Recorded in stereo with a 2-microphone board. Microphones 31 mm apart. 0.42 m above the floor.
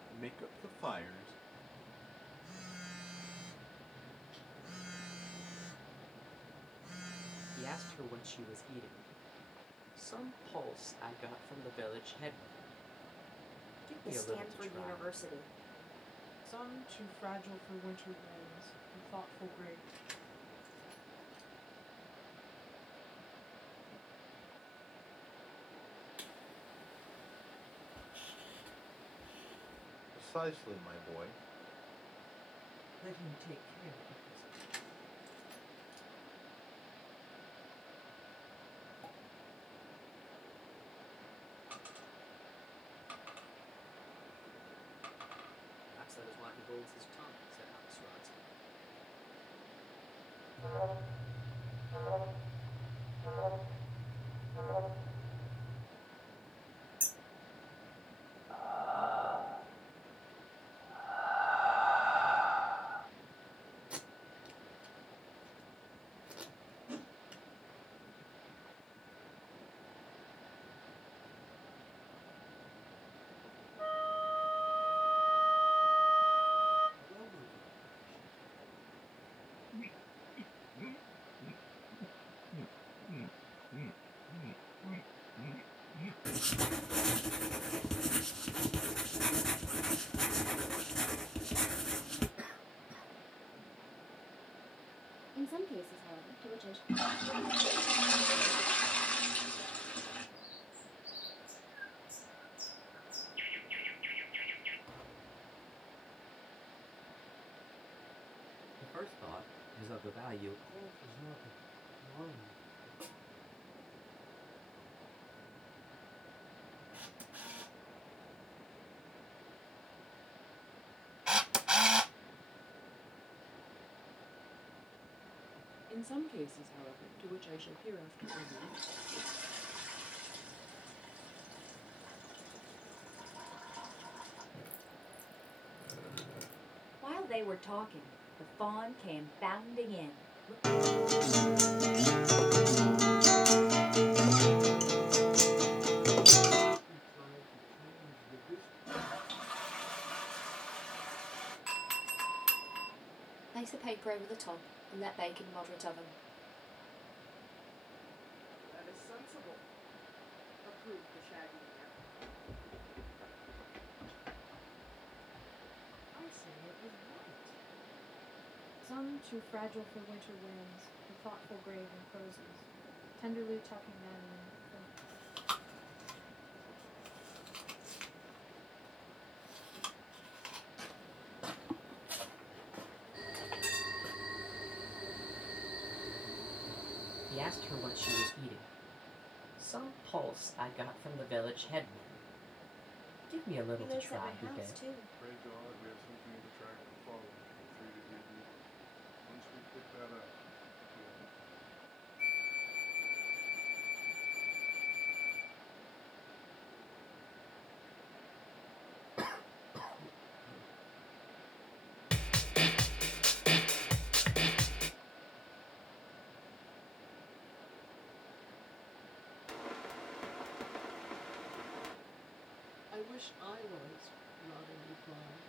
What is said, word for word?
make up the fires. He asked her what she was eating. Some pulse I got from the village headman. Give me a little to try. University. Some too fragile for winter winds. A thoughtful grape. Precisely, my boy. Let him take care of it. Perhaps that is why he holds his tongue, said Alex In some cases, however, to which I... The first thought is of the value. In some cases, however, to which I shall hereafter allude. While they were talking, the fawn came bounding in. Place a paper over the top and let bake in moderate oven. That is sensible, approved the shaggy man. I say it was right. Some too fragile for winter winds, the thoughtful grave encloses, tenderly tucking them in. He asked her what she was eating. Some pulse I got from the village headman. Give me a little to try, he begged. Pray God, we have something to track and follow. Free to give you. Once we pick that up, I wish I was, Robin replied.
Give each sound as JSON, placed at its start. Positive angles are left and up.
{"t": 0.1, "sound": "a man speaking", "side_deg": -35, "distance_m": 1.1}
{"t": 1.5, "sound": "a phone buzzing", "side_deg": -25, "distance_m": 1.3}
{"t": 7.6, "sound": "a man speaking", "side_deg": 20, "distance_m": 0.8}
{"t": 14.1, "sound": "a woman speaking", "side_deg": 30, "distance_m": 0.9}
{"t": 16.4, "sound": "a woman speaking", "side_deg": 25, "distance_m": 1.3}
{"t": 19.9, "sound": "keys jangling", "side_deg": -30, "distance_m": 1.1}
{"t": 26.2, "sound": "writing", "side_deg": -70, "distance_m": 2.5}
{"t": 30.1, "sound": "a man speaking", "side_deg": -20, "distance_m": 1.6}
{"t": 33.0, "sound": "a woman speaking", "side_deg": -65, "distance_m": 3.0}
{"t": 34.5, "sound": "keys jangling", "side_deg": -30, "distance_m": 0.8}
{"t": 39.0, "sound": "a pop", "side_deg": -80, "distance_m": 2.0}
{"t": 41.7, "sound": "a dropped coin", "side_deg": -70, "distance_m": 1.7}
{"t": 45.9, "sound": "a man speaking", "side_deg": 10, "distance_m": 1.3}
{"t": 50.6, "sound": "an alarm", "side_deg": -45, "distance_m": 2.5}
{"t": 57.0, "sound": "hammering", "side_deg": -65, "distance_m": 2.5}
{"t": 58.5, "sound": "breathing", "side_deg": -15, "distance_m": 1.4}
{"t": 63.9, "sound": "tape being pulled", "side_deg": -40, "distance_m": 0.8}
{"t": 66.9, "sound": "a whoosh", "side_deg": -75, "distance_m": 1.9}
{"t": 73.8, "sound": "a flute", "side_deg": 35, "distance_m": 1.7}
{"t": 77.0, "sound": "a man speaking", "side_deg": -70, "distance_m": 2.5}
{"t": 79.7, "sound": "a squeak", "side_deg": 60, "distance_m": 0.8}
{"t": 86.2, "sound": "writing", "side_deg": 15, "distance_m": 1.0}
{"t": 92.4, "sound": "a cough", "side_deg": -60, "distance_m": 2.5}
{"t": 95.3, "sound": "a woman speaking", "side_deg": -10, "distance_m": 0.8}
{"t": 96.9, "sound": "a toilet flushing", "side_deg": 50, "distance_m": 1.3}
{"t": 100.4, "sound": "a bird", "side_deg": -65, "distance_m": 3.0}
{"t": 104.9, "sound": "an explosion", "side_deg": -65, "distance_m": 1.5}
{"t": 108.8, "sound": "a man speaking", "side_deg": -50, "distance_m": 1.6}
{"t": 110.6, "sound": "a man speaking", "side_deg": -60, "distance_m": 2.0}
{"t": 113.0, "sound": "a snare drum", "side_deg": -85, "distance_m": 0.9}
{"t": 116.9, "sound": "a camera shutter", "side_deg": -70, "distance_m": 2.5}
{"t": 121.3, "sound": "a camera shutter", "side_deg": -30, "distance_m": 0.7}
{"t": 125.9, "sound": "a woman speaking", "side_deg": 10, "distance_m": 0.9}
{"t": 128.2, "sound": "a toilet flushing", "side_deg": -65, "distance_m": 3.5}
{"t": 134.5, "sound": "dripping", "side_deg": 85, "distance_m": 1.3}
{"t": 137.0, "sound": "a woman speaking", "side_deg": 20, "distance_m": 1.1}
{"t": 140.6, "sound": "a guitar", "side_deg": 15, "distance_m": 0.6}
{"t": 146.9, "sound": "a man speaking", "side_deg": -60, "distance_m": 2.5}
{"t": 148.8, "sound": "a toilet flushing", "side_deg": 25, "distance_m": 1.2}
{"t": 151.7, "sound": "a doorbell", "side_deg": -15, "distance_m": 1.8}
{"t": 153.5, "sound": "a woman speaking", "side_deg": 5, "distance_m": 1.5}
{"t": 158.7, "sound": "a woman speaking", "side_deg": -40, "distance_m": 1.2}
{"t": 162.0, "sound": "running footsteps", "side_deg": -80, "distance_m": 1.9}
{"t": 166.1, "sound": "a woman speaking", "side_deg": -60, "distance_m": 2.0}
{"t": 168.8, "sound": "a woman speaking", "side_deg": -25, "distance_m": 1.7}
{"t": 175.0, "sound": "chewing", "side_deg": -30, "distance_m": 0.9}
{"t": 180.8, "sound": "footsteps", "side_deg": 5, "distance_m": 0.8}
{"t": 183.1, "sound": "a bell", "side_deg": -85, "distance_m": 2.5}
{"t": 187.3, "sound": "a man speaking", "side_deg": -55, "distance_m": 3.0}
{"t": 193.8, "sound": "a woman speaking", "side_deg": 35, "distance_m": 0.9}
{"t": 195.2, "sound": "a man speaking", "side_deg": -25, "distance_m": 1.4}
{"t": 202.2, "sound": "a flute", "side_deg": -50, "distance_m": 0.9}
{"t": 209.2, "sound": "a cough", "side_deg": -50, "distance_m": 2.0}
{"t": 212.1, "sound": "a snare drum", "side_deg": 30, "distance_m": 0.5}
{"t": 219.5, "sound": "a pop", "side_deg": 10, "distance_m": 1.7}
{"t": 222.9, "sound": "a woman speaking", "side_deg": -50, "distance_m": 2.0}